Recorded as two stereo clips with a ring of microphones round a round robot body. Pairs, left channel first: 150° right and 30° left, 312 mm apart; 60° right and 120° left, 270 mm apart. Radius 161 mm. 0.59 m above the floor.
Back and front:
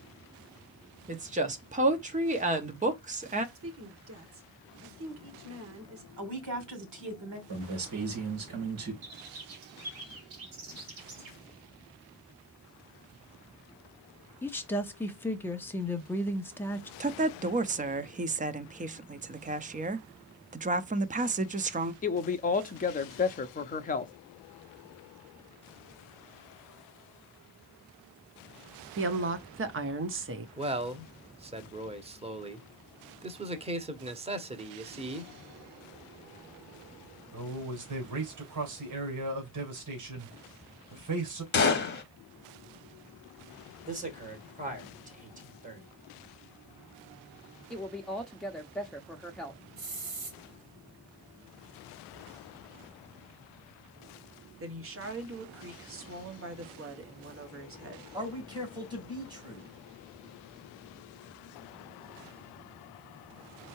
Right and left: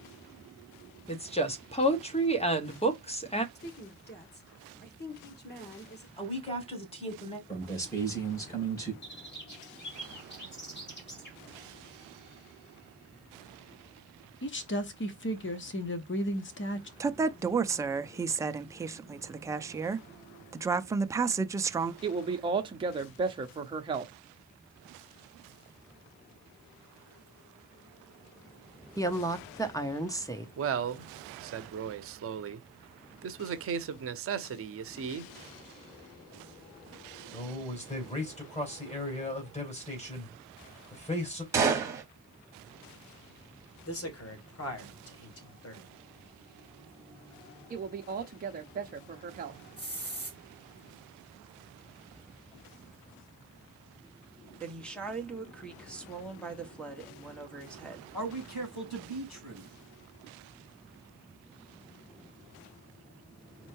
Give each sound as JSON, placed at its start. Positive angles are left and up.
{"t": 1.1, "sound": "a woman speaking", "azimuth_deg": -15, "distance_m": 1.0}
{"t": 3.5, "sound": "a woman speaking", "azimuth_deg": -10, "distance_m": 1.7}
{"t": 6.2, "sound": "a woman speaking", "azimuth_deg": 5, "distance_m": 3.0}
{"t": 7.5, "sound": "a man speaking", "azimuth_deg": -5, "distance_m": 3.0}
{"t": 9.0, "sound": "a bird", "azimuth_deg": -10, "distance_m": 2.0}
{"t": 14.4, "sound": "a woman speaking", "azimuth_deg": -70, "distance_m": 0.8}
{"t": 17.0, "sound": "a woman speaking", "azimuth_deg": 55, "distance_m": 0.6}
{"t": 22.0, "sound": "a woman speaking", "azimuth_deg": 175, "distance_m": 0.6}
{"t": 29.0, "sound": "a woman speaking", "azimuth_deg": 10, "distance_m": 1.0}
{"t": 30.6, "sound": "a man speaking", "azimuth_deg": 100, "distance_m": 1.0}
{"t": 37.3, "sound": "a man speaking", "azimuth_deg": 5, "distance_m": 2.5}
{"t": 41.5, "sound": "a gunshot", "azimuth_deg": -170, "distance_m": 1.3}
{"t": 43.9, "sound": "a man speaking", "azimuth_deg": -35, "distance_m": 2.0}
{"t": 47.7, "sound": "a woman speaking", "azimuth_deg": 125, "distance_m": 0.7}
{"t": 49.8, "sound": "a hiss", "azimuth_deg": -10, "distance_m": 3.5}
{"t": 54.6, "sound": "a woman speaking", "azimuth_deg": 25, "distance_m": 1.5}
{"t": 58.1, "sound": "a man speaking", "azimuth_deg": -45, "distance_m": 3.0}